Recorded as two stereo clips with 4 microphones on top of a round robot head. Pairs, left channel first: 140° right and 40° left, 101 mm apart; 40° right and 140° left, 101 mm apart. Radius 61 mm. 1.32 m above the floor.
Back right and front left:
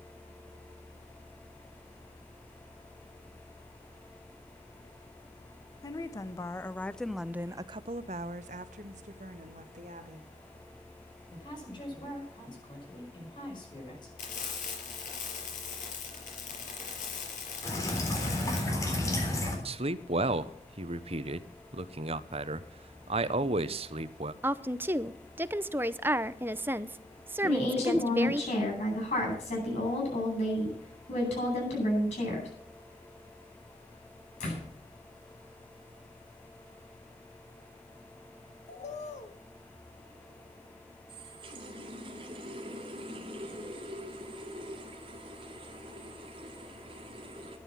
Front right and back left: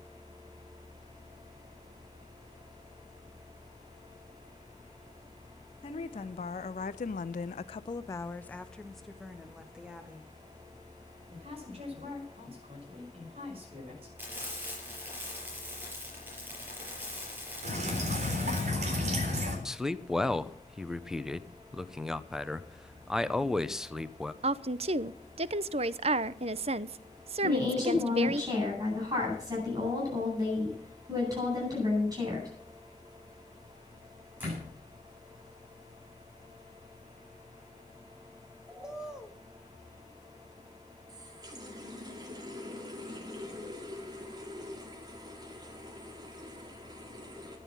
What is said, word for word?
Henry Dunbar arrived in London a couple of hours after Mister Vernon left the Abbey. The passengers were consequently in high spirits. Sleep well, he repeated, looking up at her. I always sleep well. Often, too. Dickens' stories are, in a sense, sermons against very chair by the hearth, said the old, old lady who had told them to bring the chairs.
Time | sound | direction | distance
5.8 | a woman speaking | 85° right | 1.4 m
11.3 | a woman speaking | 175° left | 6.5 m
14.2 | frying | 150° right | 4.5 m
17.6 | dripping | 160° left | 3.5 m
19.6 | a man speaking | 55° left | 0.8 m
24.4 | a woman speaking | 115° left | 0.6 m
27.4 | a woman speaking | 165° right | 10 m
34.4 | a door slam | 150° right | 9 m
38.7 | a bird | 135° right | 1.5 m
41.1 | a running tap | 85° left | 2 m